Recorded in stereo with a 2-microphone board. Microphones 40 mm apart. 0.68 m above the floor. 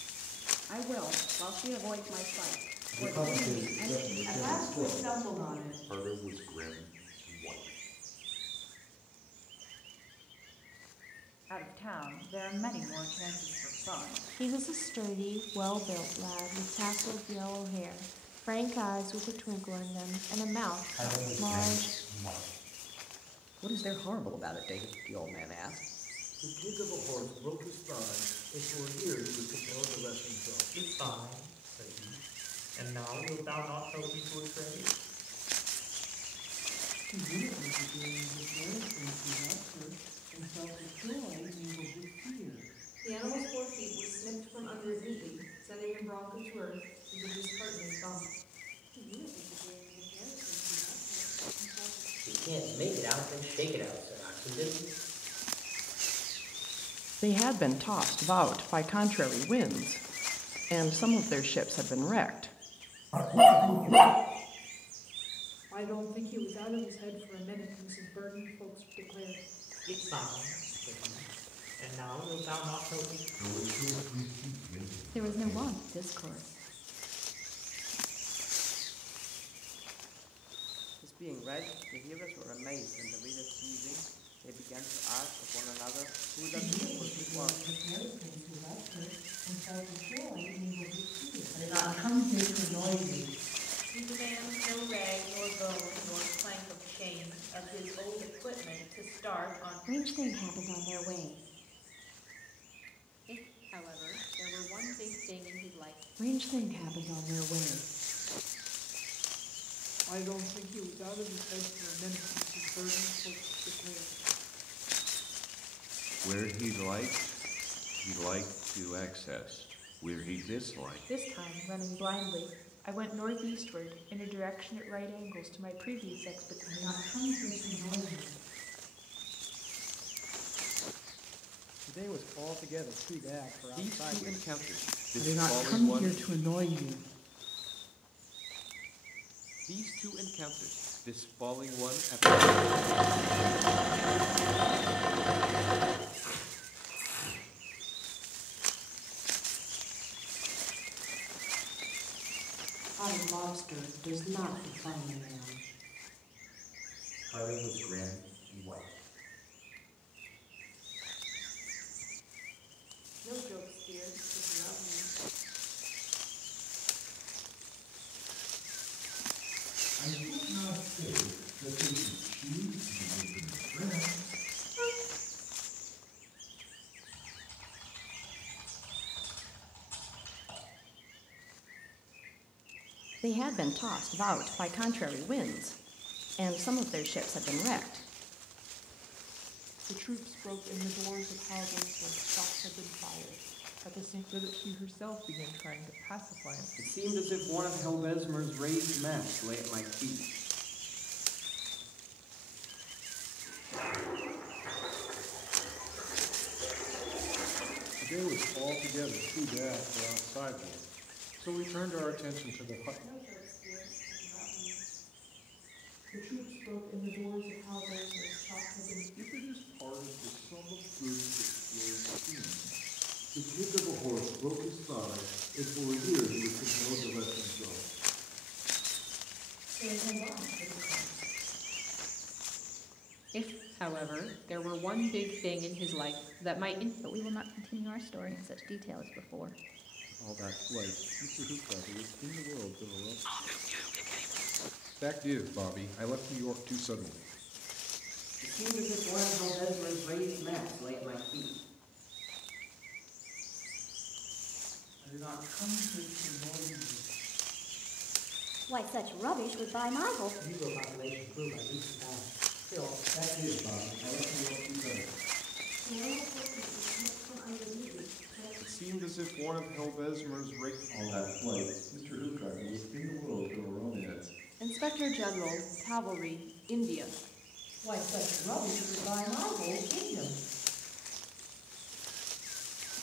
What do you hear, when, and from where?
0.7 s a woman speaking: 35° right (ahead or behind), 1.0 m
2.9 s a man speaking: 60° right (ahead or behind), 5 m
4.2 s a woman speaking: 30° right (ahead or behind), 4.5 m
5.9 s a man speaking: 40° right (ahead or behind), 1.9 m
11.5 s a woman speaking: 55° left (ahead or behind), 1.1 m
14.4 s a woman speaking: 15° left (ahead or behind), 0.7 m
20.9 s a man speaking: 25° left (ahead or behind), 3.5 m
23.6 s a man speaking: 15° left (ahead or behind), 0.9 m
26.4 s a man speaking: 60° left (ahead or behind), 1.9 m
30.7 s a man speaking: 70° right (ahead or behind), 2 m
37.1 s a woman speaking: 30° left (ahead or behind), 1.6 m
43.0 s a woman speaking: 5° right (ahead or behind), 3 m
48.9 s a woman speaking: 55° left (ahead or behind), 2 m
52.3 s a man speaking: 70° right (ahead or behind), 2.5 m
57.2 s a woman speaking: 30° left (ahead or behind), 0.5 m
63.1 s a dog barking: 5° left (ahead or behind), 1.4 m
65.7 s a woman speaking: 65° left (ahead or behind), 1.7 m
69.9 s a man speaking: 40° right (ahead or behind), 1.7 m
73.4 s a man speaking: 75° right (ahead or behind), 7 m
75.1 s a woman speaking: centre (ahead or behind), 0.7 m
81.0 s a man speaking: 10° right (ahead or behind), 0.9 m
86.5 s a woman speaking: 55° right (ahead or behind), 4.5 m
91.5 s a woman speaking: 80° right, 4.5 m
93.9 s a woman speaking: 80° left, 3 m
99.9 s a woman speaking: 25° left (ahead or behind), 0.8 m
103.3 s a woman speaking: 30° right (ahead or behind), 1.3 m
106.2 s a woman speaking: 10° right (ahead or behind), 0.9 m
110.1 s a woman speaking: 35° left (ahead or behind), 1.1 m
116.2 s a man speaking: 20° left (ahead or behind), 0.8 m
121.1 s a woman speaking: 25° right (ahead or behind), 1.1 m
126.7 s a woman speaking: 80° right, 6.5 m
131.9 s a man speaking: 25° left (ahead or behind), 0.6 m
133.8 s a man speaking: 40° left (ahead or behind), 0.6 m
135.2 s a woman speaking: 10° right (ahead or behind), 0.7 m
139.7 s a man speaking: 30° right (ahead or behind), 0.7 m
142.2 s a drill: 20° right (ahead or behind), 1.1 m
146.1 s tearing paper: 80° left, 2.5 m
153.0 s a woman speaking: 10° right (ahead or behind), 1.8 m
157.3 s a man speaking: 80° right, 6 m
163.2 s a woman speaking: 60° right (ahead or behind), 1.6 m
170.0 s a man speaking: 80° right, 7 m
174.8 s a flute: 50° right (ahead or behind), 0.6 m
177.1 s typing on a keyboard: 80° left, 5 m
183.2 s a woman speaking: 10° right (ahead or behind), 0.5 m
189.9 s a woman speaking: 30° right (ahead or behind), 0.7 m
194.3 s a woman speaking: 20° left (ahead or behind), 0.6 m
196.8 s a man speaking: 50° right (ahead or behind), 1.5 m
203.5 s a toilet flushing: 75° left (ahead or behind), 5 m
208.0 s a man speaking: 25° left (ahead or behind), 1.2 m
213.0 s a woman speaking: 60° right (ahead or behind), 5.5 m
216.1 s a woman speaking: 80° right, 5 m
219.2 s a man speaking: 45° left (ahead or behind), 1.3 m
223.3 s a man speaking: 30° right (ahead or behind), 1.5 m
229.8 s a woman speaking: 25° right (ahead or behind), 4.5 m
233.3 s a woman speaking: 5° right (ahead or behind), 1.0 m
237.0 s a woman speaking: 15° right (ahead or behind), 0.6 m
240.1 s a man speaking: 15° right (ahead or behind), 0.6 m
243.2 s whispering: 15° left (ahead or behind), 0.5 m
245.0 s a man speaking: 5° right (ahead or behind), 0.7 m
248.4 s a man speaking: 65° left (ahead or behind), 5 m
255.0 s a woman speaking: 30° right (ahead or behind), 4.5 m
258.7 s a woman speaking: 65° left (ahead or behind), 1.1 m
260.4 s a man speaking: 60° left (ahead or behind), 2.5 m
263.1 s a man speaking: 50° left (ahead or behind), 5.5 m
265.9 s a woman speaking: 75° right (ahead or behind), 7 m
268.6 s a man speaking: 5° right (ahead or behind), 1.1 m
270.8 s a man speaking: 20° right (ahead or behind), 3.5 m
274.6 s a woman speaking: 5° left (ahead or behind), 1.1 m
277.8 s a woman speaking: 70° left (ahead or behind), 3 m